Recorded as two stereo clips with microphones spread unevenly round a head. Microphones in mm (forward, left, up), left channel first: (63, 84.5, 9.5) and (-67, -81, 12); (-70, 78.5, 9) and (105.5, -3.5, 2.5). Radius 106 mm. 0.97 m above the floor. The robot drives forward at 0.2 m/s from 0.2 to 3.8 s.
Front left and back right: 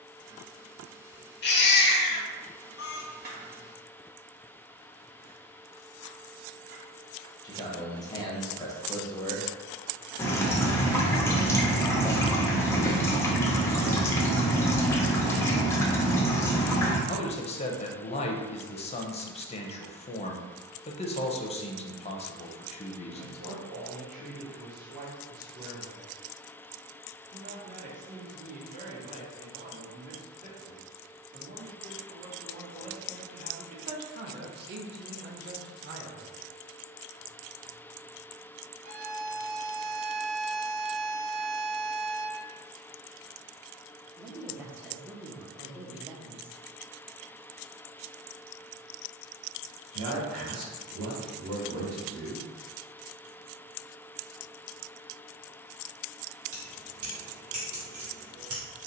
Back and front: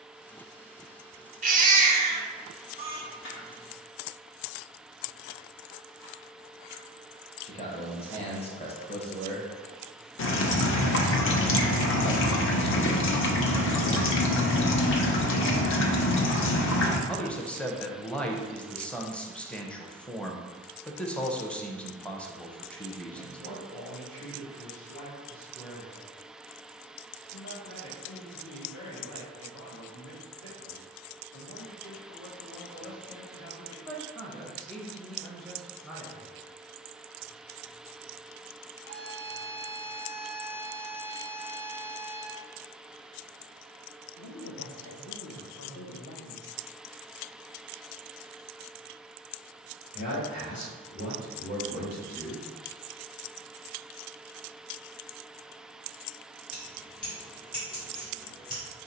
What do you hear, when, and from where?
1.4 s a baby crying: 20° left, 1.0 m; by 3.0 s 30° left, 0.7 m
3.2 s a camera shutter: 175° right, 1.4 m
7.4 s a man speaking: 115° left, 0.8 m
10.2 s dripping: 130° left, 0.6 m
17.1 s a man speaking: 70° left, 0.5 m
23.1 s a man speaking: 115° right, 1.5 m
27.3 s a man speaking: straight behind, 1.4 m
33.9 s a man speaking: 115° right, 0.7 m
38.8 s a violin: 100° right, 1.5 m
44.2 s a woman speaking: 150° left, 0.7 m
49.9 s a man speaking: 145° right, 1.8 m
56.5 s keys jangling: 150° right, 1.9 m